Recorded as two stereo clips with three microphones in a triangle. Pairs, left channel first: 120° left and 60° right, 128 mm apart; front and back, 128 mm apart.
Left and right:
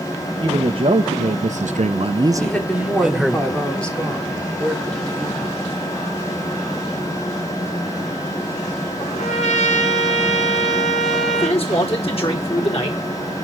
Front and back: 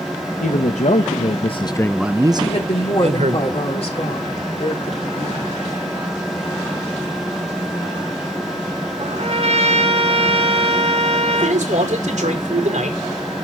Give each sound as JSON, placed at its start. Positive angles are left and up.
{"t": 0.4, "sound": "a man speaking", "azimuth_deg": -10, "distance_m": 1.3}
{"t": 2.4, "sound": "a woman speaking", "azimuth_deg": 35, "distance_m": 3.5}
{"t": 9.0, "sound": "a trumpet", "azimuth_deg": 140, "distance_m": 5.0}
{"t": 11.3, "sound": "a man speaking", "azimuth_deg": 155, "distance_m": 4.5}